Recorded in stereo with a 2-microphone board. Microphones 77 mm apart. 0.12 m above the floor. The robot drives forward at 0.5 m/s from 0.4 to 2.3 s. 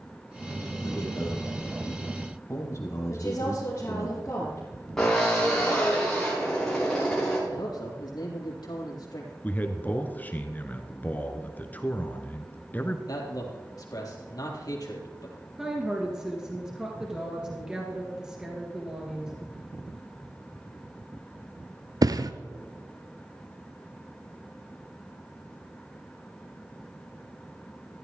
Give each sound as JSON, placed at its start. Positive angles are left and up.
{"t": 0.8, "sound": "a man speaking", "side_deg": 35, "distance_m": 3.5}
{"t": 3.1, "sound": "a woman speaking", "side_deg": 35, "distance_m": 3.5}
{"t": 5.0, "sound": "a drill", "side_deg": 5, "distance_m": 6.5}
{"t": 7.5, "sound": "a man speaking", "side_deg": 70, "distance_m": 4.5}
{"t": 9.4, "sound": "a man speaking", "side_deg": 25, "distance_m": 1.3}
{"t": 13.1, "sound": "a man speaking", "side_deg": 60, "distance_m": 3.5}
{"t": 15.6, "sound": "a woman speaking", "side_deg": -10, "distance_m": 2.5}
{"t": 22.0, "sound": "a thud", "side_deg": -55, "distance_m": 0.7}